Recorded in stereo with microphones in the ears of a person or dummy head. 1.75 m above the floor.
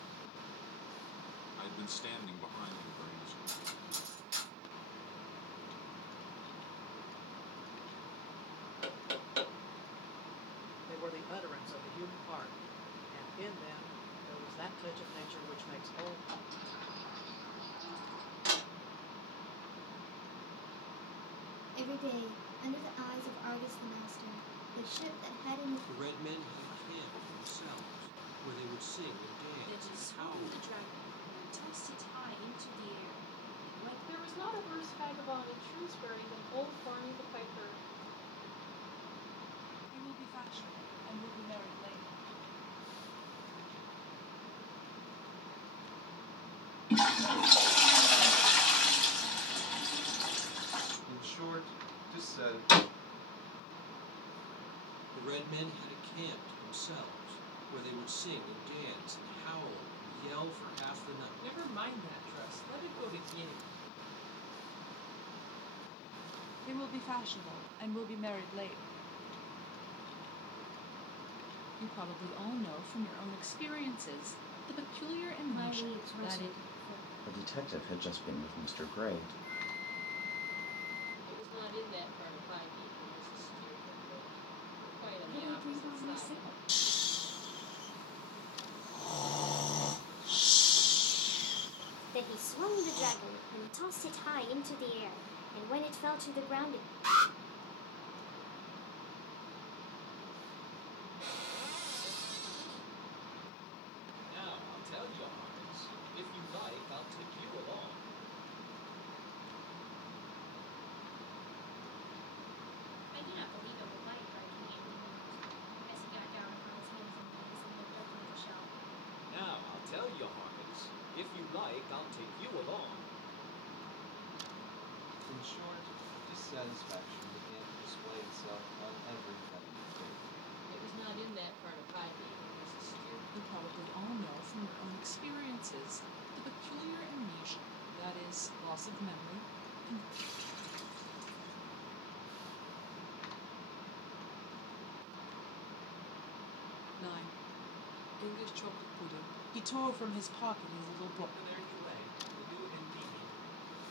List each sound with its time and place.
1.6 s a man speaking: 60° left (ahead or behind), 0.6 m
3.5 s cutlery clinking: 45° right (ahead or behind), 1.2 m
8.8 s knocking: 65° right (ahead or behind), 2.5 m
10.9 s a man speaking: 5° left (ahead or behind), 0.5 m
16.3 s a sliding door: 65° right (ahead or behind), 1.8 m
21.8 s a woman speaking: 55° right (ahead or behind), 1.1 m
25.9 s a man speaking: 60° right (ahead or behind), 0.6 m
29.7 s a woman speaking: 85° right, 1.3 m
34.1 s a woman speaking: 15° left (ahead or behind), 0.5 m
39.9 s a woman speaking: centre (ahead or behind), 0.9 m
46.9 s a toilet flushing: 5° left (ahead or behind), 0.6 m
51.1 s a man speaking: 65° right (ahead or behind), 1.2 m
52.7 s a door slam: 20° left (ahead or behind), 1.1 m
55.1 s a man speaking: 75° right (ahead or behind), 1.3 m
61.4 s a woman speaking: 75° right (ahead or behind), 1.9 m
66.7 s a woman speaking: 10° left (ahead or behind), 0.5 m
71.8 s a woman speaking: 10° left (ahead or behind), 0.7 m
75.5 s a woman speaking: 65° right (ahead or behind), 1.8 m
77.3 s a man speaking: 20° left (ahead or behind), 0.6 m
79.4 s a flute: 50° left (ahead or behind), 1.0 m
81.2 s a woman speaking: 70° right (ahead or behind), 1.8 m
85.3 s a woman speaking: 45° right (ahead or behind), 1.7 m
86.7 s snoring: 25° left (ahead or behind), 0.5 m
92.1 s a woman speaking: 50° left (ahead or behind), 0.7 m
97.0 s an alarm: 65° right (ahead or behind), 2.0 m
101.2 s a cupboard door: 50° right (ahead or behind), 0.6 m
104.3 s a man speaking: 65° right (ahead or behind), 2.5 m
113.1 s a woman speaking: 70° right (ahead or behind), 3 m
119.3 s a man speaking: 50° left (ahead or behind), 0.7 m
125.3 s a man speaking: 35° right (ahead or behind), 1.0 m
130.7 s a woman speaking: 60° right (ahead or behind), 2 m
133.3 s a woman speaking: 55° right (ahead or behind), 0.7 m
140.1 s a running tap: 65° right (ahead or behind), 3 m
147.0 s a woman speaking: 60° left (ahead or behind), 0.6 m
149.5 s a woman speaking: 25° left (ahead or behind), 0.6 m
151.4 s a man speaking: 85° right, 2.5 m